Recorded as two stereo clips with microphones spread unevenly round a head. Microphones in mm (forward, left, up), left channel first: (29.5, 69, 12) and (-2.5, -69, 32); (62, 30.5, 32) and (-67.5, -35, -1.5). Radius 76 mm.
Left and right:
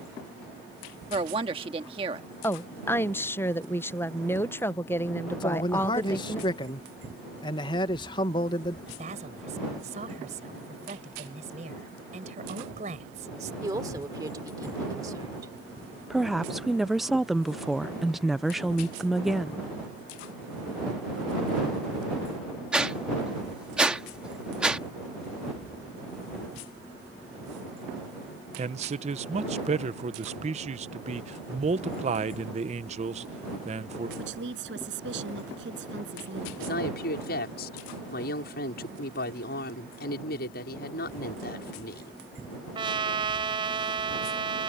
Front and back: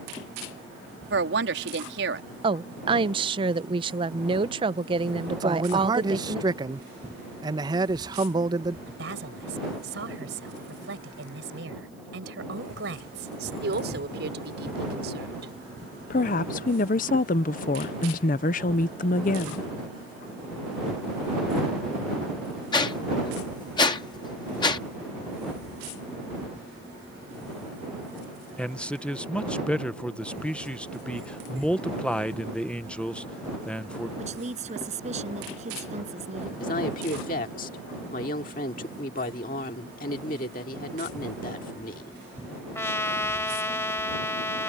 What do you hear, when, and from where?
1.1 s a woman speaking: 160° right
2.4 s a woman speaking: 150° left
5.4 s a man speaking: 140° left
8.9 s a woman speaking: 150° right
13.6 s a woman speaking: 170° right
16.1 s a woman speaking: 10° right
22.7 s a whoosh: 25° right
28.6 s a man speaking: 55° right
34.2 s a woman speaking: 105° right
36.6 s a woman speaking: 60° left
42.8 s a trumpet: 45° right